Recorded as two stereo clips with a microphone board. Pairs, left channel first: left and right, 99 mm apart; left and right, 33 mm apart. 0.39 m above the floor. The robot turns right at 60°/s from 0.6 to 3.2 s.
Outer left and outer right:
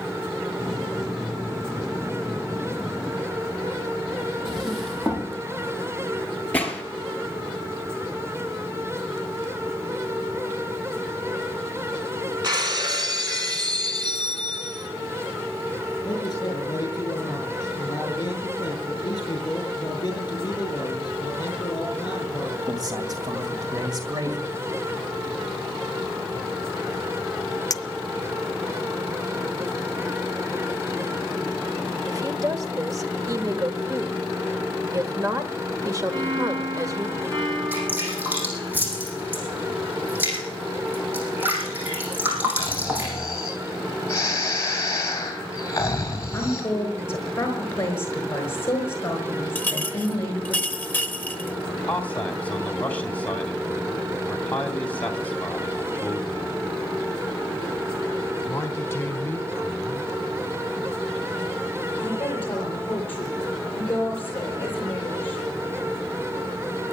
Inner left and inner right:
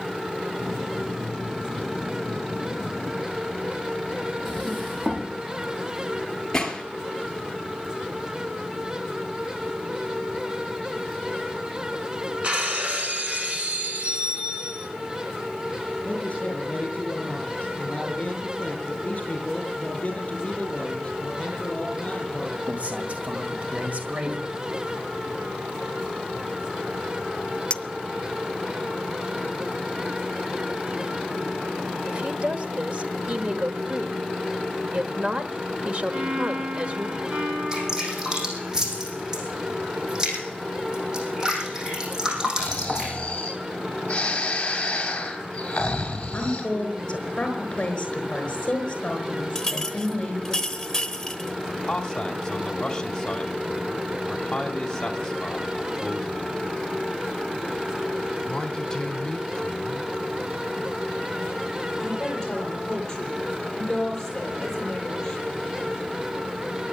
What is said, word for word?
Hillside Farm plays great. If he does this, he may go through. If not, he shall be hung as you I'm told it's a proper place to buy silk stockings and inlaid with Cossacks on the Russian side were highly satisfied with clothing. Why did you read from them? You better tell them the whole truth. Go upstairs.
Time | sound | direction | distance
4.5 | a drawer | centre (ahead or behind) | 5.5 m
6.5 | a gunshot | 15° left (ahead or behind) | 2 m
12.4 | breaking glass | 45° right (ahead or behind) | 1.6 m
16.1 | a man speaking | 40° left (ahead or behind) | 7.5 m
22.7 | a man speaking | 45° right (ahead or behind) | 1.8 m
27.7 | a clink | 40° left (ahead or behind) | 0.6 m
32.0 | a woman speaking | 40° right (ahead or behind) | 1.3 m
36.1 | a violin | 55° right (ahead or behind) | 2 m
37.7 | dripping | 20° right (ahead or behind) | 5.5 m
42.6 | snoring | 30° left (ahead or behind) | 2.5 m
46.3 | a woman speaking | 25° left (ahead or behind) | 5 m
49.5 | a clink | 15° left (ahead or behind) | 1.1 m
51.7 | a man speaking | 15° left (ahead or behind) | 2 m
58.5 | a man speaking | 25° left (ahead or behind) | 1.2 m
62.0 | a woman speaking | 15° left (ahead or behind) | 9 m